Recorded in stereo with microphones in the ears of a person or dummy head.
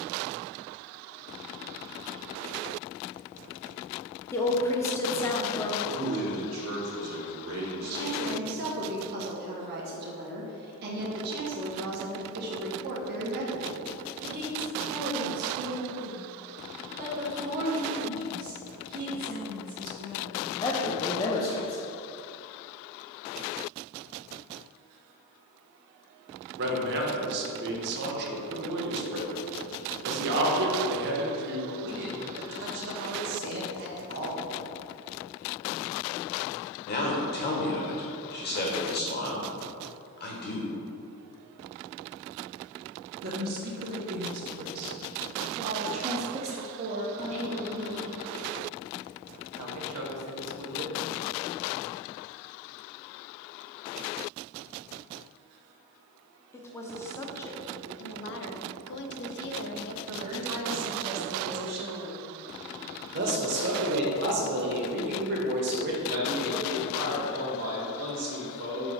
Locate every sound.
4.3 s a woman speaking: 15° left (ahead or behind), 0.8 m
5.8 s a man speaking: 75° right (ahead or behind), 1.9 m
7.8 s a woman speaking: 50° right (ahead or behind), 1.6 m
14.2 s a woman speaking: 45° right (ahead or behind), 1.6 m
20.6 s a man speaking: 25° left (ahead or behind), 0.7 m
26.6 s a man speaking: 55° right (ahead or behind), 1.0 m
31.8 s a man speaking: 60° right (ahead or behind), 1.4 m
36.9 s a man speaking: 40° left (ahead or behind), 1.2 m
43.2 s a woman speaking: 50° right (ahead or behind), 1.6 m
45.6 s a woman speaking: 35° right (ahead or behind), 0.6 m
49.5 s a man speaking: 80° right, 1.2 m
56.5 s a woman speaking: 10° left (ahead or behind), 0.7 m
58.0 s a woman speaking: 55° left (ahead or behind), 0.6 m
60.1 s a woman speaking: 80° right, 1.5 m
63.1 s a man speaking: 55° right (ahead or behind), 1.2 m
66.1 s a man speaking: 75° right (ahead or behind), 2.0 m